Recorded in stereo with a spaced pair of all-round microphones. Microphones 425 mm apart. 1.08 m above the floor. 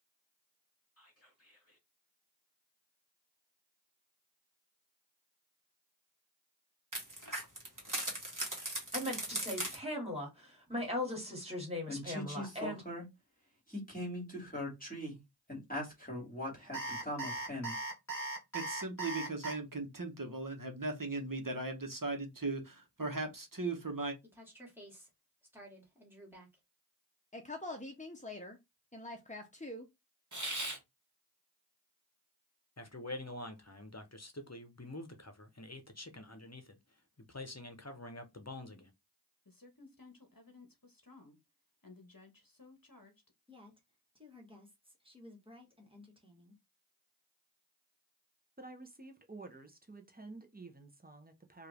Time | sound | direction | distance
1.0 | whispering | 35° left (ahead or behind) | 2.5 m
6.9 | a crack | 45° right (ahead or behind) | 1.4 m
8.9 | a woman speaking | 15° right (ahead or behind) | 2.0 m
11.9 | a man speaking | 20° left (ahead or behind) | 2.5 m
16.7 | an alarm clock | 40° left (ahead or behind) | 2.0 m
18.5 | a man speaking | 50° right (ahead or behind) | 1.0 m
24.2 | a woman speaking | 5° right (ahead or behind) | 2.0 m
27.3 | a woman speaking | 15° left (ahead or behind) | 0.6 m
30.3 | a hiss | 45° right (ahead or behind) | 1.0 m
32.8 | a man speaking | 35° left (ahead or behind) | 0.8 m
39.5 | a woman speaking | 50° left (ahead or behind) | 1.0 m
43.5 | a woman speaking | 10° right (ahead or behind) | 1.5 m
48.6 | a woman speaking | 20° right (ahead or behind) | 0.7 m